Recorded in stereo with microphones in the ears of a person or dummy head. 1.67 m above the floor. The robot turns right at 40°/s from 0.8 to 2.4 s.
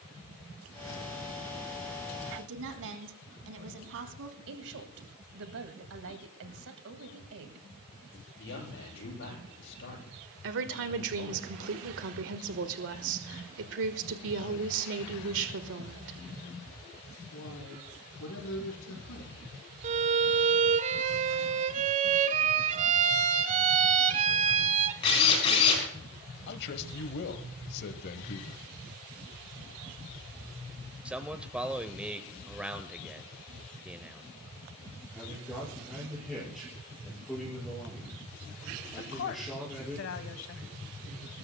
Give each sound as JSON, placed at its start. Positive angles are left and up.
{"t": 2.4, "sound": "a woman speaking", "side_deg": -80, "distance_m": 2.5}
{"t": 4.5, "sound": "a woman speaking", "side_deg": -70, "distance_m": 2.0}
{"t": 8.4, "sound": "a man speaking", "side_deg": 70, "distance_m": 7.5}
{"t": 10.4, "sound": "a woman speaking", "side_deg": -60, "distance_m": 1.4}
{"t": 17.3, "sound": "a man speaking", "side_deg": 85, "distance_m": 3.5}
{"t": 19.8, "sound": "a violin", "side_deg": -40, "distance_m": 0.9}
{"t": 25.0, "sound": "a drill", "side_deg": 35, "distance_m": 5.0}
{"t": 26.5, "sound": "a man speaking", "side_deg": 65, "distance_m": 1.1}
{"t": 31.1, "sound": "a man speaking", "side_deg": -5, "distance_m": 0.7}
{"t": 35.1, "sound": "a man speaking", "side_deg": 0, "distance_m": 5.5}
{"t": 39.0, "sound": "a woman speaking", "side_deg": 75, "distance_m": 1.2}